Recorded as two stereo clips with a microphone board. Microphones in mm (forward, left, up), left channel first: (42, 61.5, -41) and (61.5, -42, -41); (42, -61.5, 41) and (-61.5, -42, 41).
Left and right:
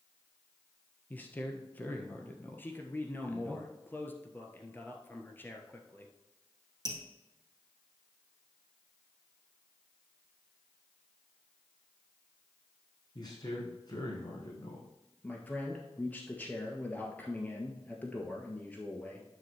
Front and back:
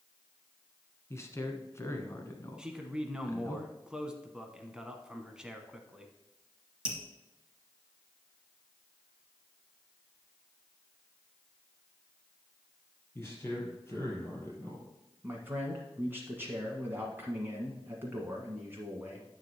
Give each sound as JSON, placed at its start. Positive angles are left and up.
{"t": 1.1, "sound": "a man speaking", "azimuth_deg": 35, "distance_m": 1.3}
{"t": 2.6, "sound": "a man speaking", "azimuth_deg": 105, "distance_m": 1.1}
{"t": 6.8, "sound": "dripping", "azimuth_deg": -115, "distance_m": 1.8}
{"t": 13.2, "sound": "a man speaking", "azimuth_deg": 55, "distance_m": 4.0}
{"t": 15.2, "sound": "a man speaking", "azimuth_deg": 145, "distance_m": 1.2}